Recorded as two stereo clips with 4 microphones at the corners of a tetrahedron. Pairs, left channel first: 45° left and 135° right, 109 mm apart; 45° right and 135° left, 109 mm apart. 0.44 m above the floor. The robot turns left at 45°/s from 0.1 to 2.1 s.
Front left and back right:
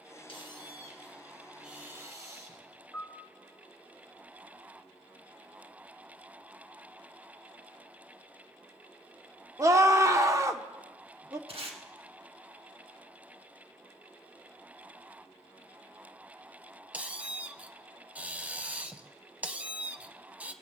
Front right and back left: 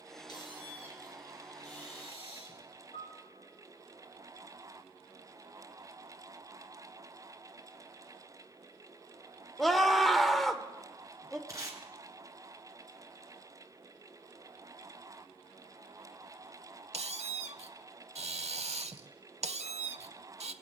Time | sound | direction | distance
0.3 | a squeak | 10° left | 2 m
2.9 | a piano | 40° right | 2.5 m
9.6 | a scream | 130° right | 0.8 m
11.5 | tape being pulled | 165° right | 1.7 m
16.9 | a squeak | 150° left | 0.5 m